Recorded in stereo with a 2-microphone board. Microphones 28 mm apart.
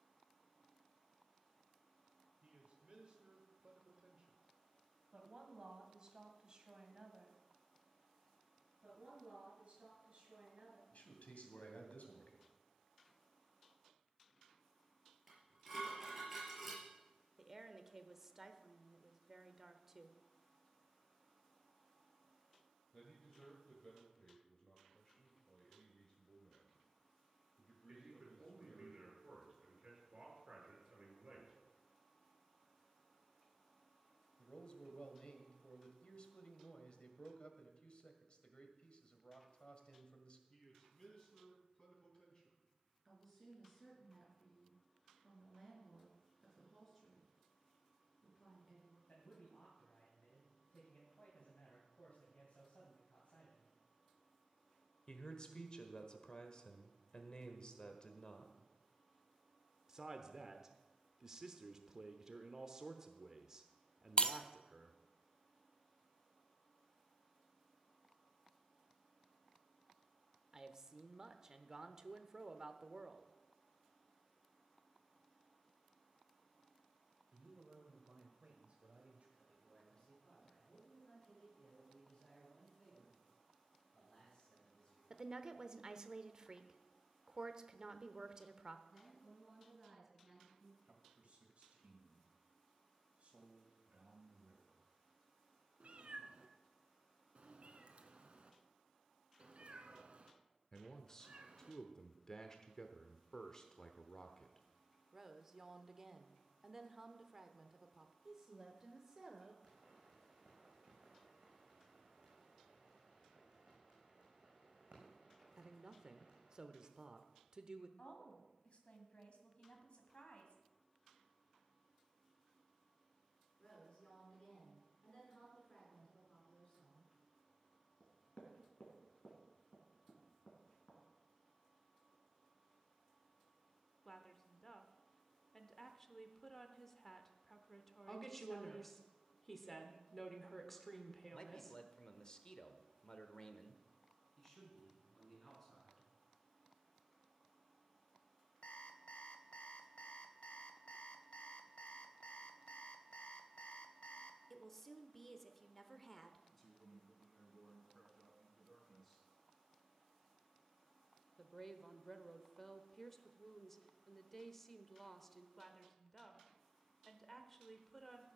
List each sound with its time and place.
2.4 s a man speaking: 40° right (ahead or behind), 1.6 m
5.1 s a woman speaking: 35° right (ahead or behind), 2 m
8.8 s a woman speaking: 45° right (ahead or behind), 5.5 m
10.9 s a man speaking: 70° left (ahead or behind), 2.5 m
15.3 s dishes clattering: centre (ahead or behind), 5 m
17.4 s a woman speaking: 10° right (ahead or behind), 1.0 m
22.9 s a man speaking: 30° left (ahead or behind), 1.9 m
27.9 s a man speaking: 30° right (ahead or behind), 7.5 m
34.4 s a man speaking: 40° left (ahead or behind), 1.7 m
40.5 s a man speaking: 30° left (ahead or behind), 3.5 m
43.0 s a woman speaking: 10° left (ahead or behind), 5 m
49.1 s a man speaking: 65° left (ahead or behind), 3 m
55.1 s a man speaking: 35° left (ahead or behind), 1.6 m
59.9 s a man speaking: 20° right (ahead or behind), 0.9 m
64.2 s breaking glass: 40° left (ahead or behind), 0.7 m
70.5 s a man speaking: 25° right (ahead or behind), 0.9 m
77.3 s a man speaking: 55° right (ahead or behind), 1.7 m
79.4 s a man speaking: 35° left (ahead or behind), 5.5 m
85.1 s a woman speaking: 30° right (ahead or behind), 0.9 m
88.9 s a woman speaking: 15° right (ahead or behind), 4.5 m
90.8 s a man speaking: 55° right (ahead or behind), 2 m
95.8 s a cat meowing: 60° right (ahead or behind), 1.5 m
100.7 s a man speaking: 25° left (ahead or behind), 0.9 m
105.1 s a woman speaking: 15° right (ahead or behind), 0.9 m
108.2 s a woman speaking: 15° right (ahead or behind), 1.1 m
109.6 s a pop: 45° right (ahead or behind), 5.5 m
115.6 s a man speaking: 30° right (ahead or behind), 0.8 m
118.0 s a woman speaking: 55° left (ahead or behind), 2.5 m
123.6 s a woman speaking: 35° left (ahead or behind), 5 m
128.0 s knocking: 50° left (ahead or behind), 3 m
134.1 s a woman speaking: 15° left (ahead or behind), 0.8 m
138.1 s a woman speaking: 5° left (ahead or behind), 1.3 m
141.3 s a man speaking: 35° left (ahead or behind), 1.0 m
144.4 s a man speaking: 15° left (ahead or behind), 5.5 m
148.6 s an alarm clock: 60° left (ahead or behind), 1.1 m
154.5 s a woman speaking: 10° left (ahead or behind), 1.0 m
156.5 s a man speaking: 10° left (ahead or behind), 4 m
161.4 s a woman speaking: 10° left (ahead or behind), 1.0 m
165.6 s a woman speaking: 10° left (ahead or behind), 1.5 m